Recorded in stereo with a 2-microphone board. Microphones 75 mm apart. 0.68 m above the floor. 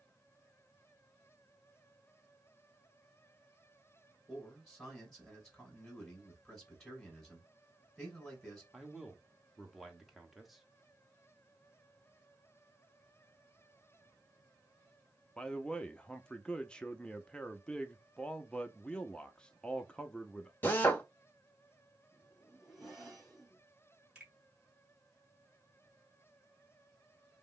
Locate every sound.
4.3 s a man speaking: centre (ahead or behind), 3 m
8.7 s a man speaking: centre (ahead or behind), 0.9 m
15.4 s a man speaking: 15° left (ahead or behind), 0.5 m
20.6 s a drill: 25° left (ahead or behind), 0.8 m
22.1 s a zipper: centre (ahead or behind), 2 m
24.1 s a finger snap: 10° right (ahead or behind), 3 m